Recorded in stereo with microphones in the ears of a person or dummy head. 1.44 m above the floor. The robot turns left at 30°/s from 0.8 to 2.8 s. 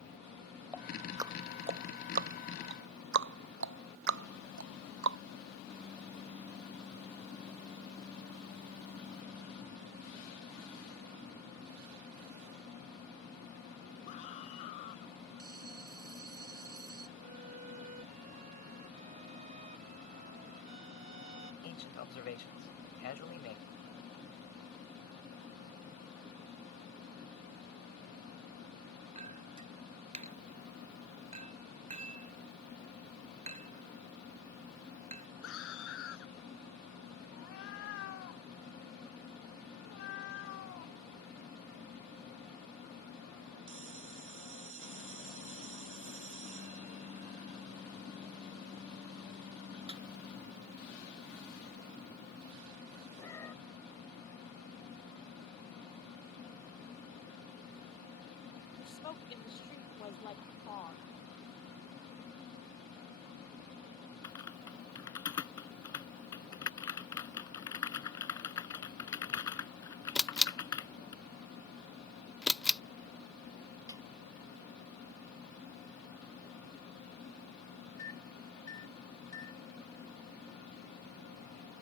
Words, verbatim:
Ancient observations, casually made. Smoke in the street was like fog.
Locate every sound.
0.7 s ticking: centre (ahead or behind); by 5.2 s 60° right (ahead or behind)
14.1 s a scream: 30° left (ahead or behind)
15.4 s a bell: 10° right (ahead or behind)
17.2 s a violin: 45° right (ahead or behind)
21.6 s a man speaking: 45° left (ahead or behind)
29.1 s a clink: 45° right (ahead or behind)
35.4 s a scream: 85° left
37.3 s a cat meowing: 55° left (ahead or behind)
43.7 s a bell: 45° right (ahead or behind)
49.9 s a snare drum: 35° right (ahead or behind)
53.2 s a cat meowing: 25° left (ahead or behind)
58.8 s a woman speaking: 15° left (ahead or behind)
64.2 s typing on a keyboard: 10° left (ahead or behind)
70.2 s a camera shutter: 5° left (ahead or behind)
73.9 s a snare drum: 25° right (ahead or behind)
78.0 s a microwave: 30° left (ahead or behind)